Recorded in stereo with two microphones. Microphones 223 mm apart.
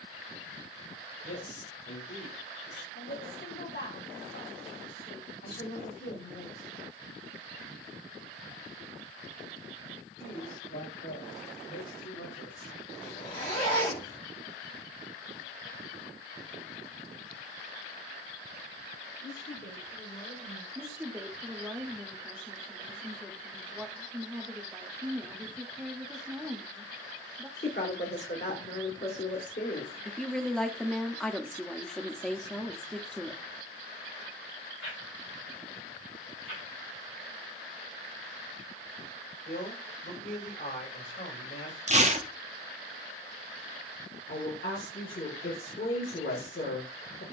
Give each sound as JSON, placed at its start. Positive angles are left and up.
{"t": 1.2, "sound": "a man speaking", "side_deg": 75, "distance_m": 3.0}
{"t": 3.0, "sound": "a woman speaking", "side_deg": 65, "distance_m": 4.0}
{"t": 5.4, "sound": "a woman speaking", "side_deg": 75, "distance_m": 3.5}
{"t": 10.2, "sound": "a man speaking", "side_deg": 75, "distance_m": 3.0}
{"t": 13.0, "sound": "a zipper", "side_deg": 85, "distance_m": 2.5}
{"t": 19.2, "sound": "a woman speaking", "side_deg": 50, "distance_m": 1.9}
{"t": 20.8, "sound": "a woman speaking", "side_deg": -10, "distance_m": 0.8}
{"t": 27.6, "sound": "a woman speaking", "side_deg": 55, "distance_m": 1.6}
{"t": 30.1, "sound": "a woman speaking", "side_deg": 5, "distance_m": 0.7}
{"t": 34.8, "sound": "a whoosh", "side_deg": 75, "distance_m": 3.0}
{"t": 39.5, "sound": "a man speaking", "side_deg": 70, "distance_m": 2.5}
{"t": 41.9, "sound": "tearing paper", "side_deg": -30, "distance_m": 0.6}
{"t": 44.3, "sound": "a woman speaking", "side_deg": 65, "distance_m": 3.5}